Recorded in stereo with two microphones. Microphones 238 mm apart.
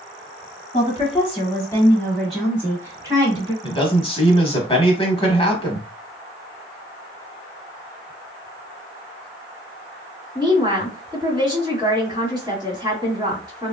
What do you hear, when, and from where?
0.7 s a woman speaking: 30° left (ahead or behind), 1.6 m; by 3.5 s 20° right (ahead or behind), 1.7 m
3.6 s a man speaking: 25° left (ahead or behind), 1.1 m
10.3 s a woman speaking: 15° right (ahead or behind), 1.8 m